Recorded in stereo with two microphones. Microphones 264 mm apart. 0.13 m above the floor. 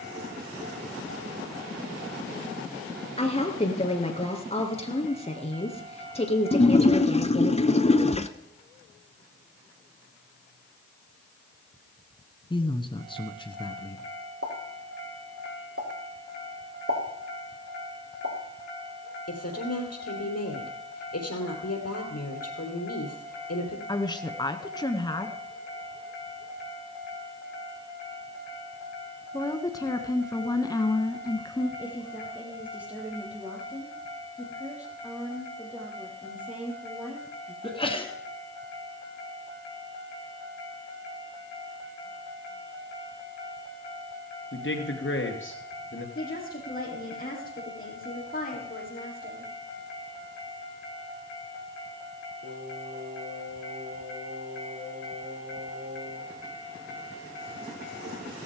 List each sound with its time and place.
3.2 s a woman speaking: 20° left (ahead or behind), 2 m
6.5 s a splash: 25° left (ahead or behind), 0.7 m
12.5 s a man speaking: 20° left (ahead or behind), 1.1 m
14.4 s a pop: 60° right (ahead or behind), 4 m
19.3 s a woman speaking: 70° left (ahead or behind), 3.5 m
23.9 s a woman speaking: 15° left (ahead or behind), 1.2 m
29.3 s a woman speaking: 15° left (ahead or behind), 1.0 m
31.8 s a woman speaking: 5° right (ahead or behind), 4 m
37.6 s a sneeze: 20° left (ahead or behind), 1.8 m
44.5 s a man speaking: 50° left (ahead or behind), 2.5 m
46.1 s a woman speaking: 35° left (ahead or behind), 6.5 m
52.4 s singing: 60° right (ahead or behind), 3.5 m